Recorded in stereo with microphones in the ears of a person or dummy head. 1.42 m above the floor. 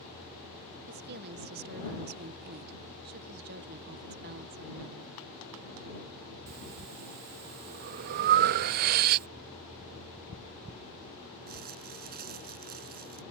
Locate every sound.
0.9 s a woman speaking: 50° right (ahead or behind)
6.5 s breathing: 45° right (ahead or behind)
11.5 s crumpling: 50° right (ahead or behind)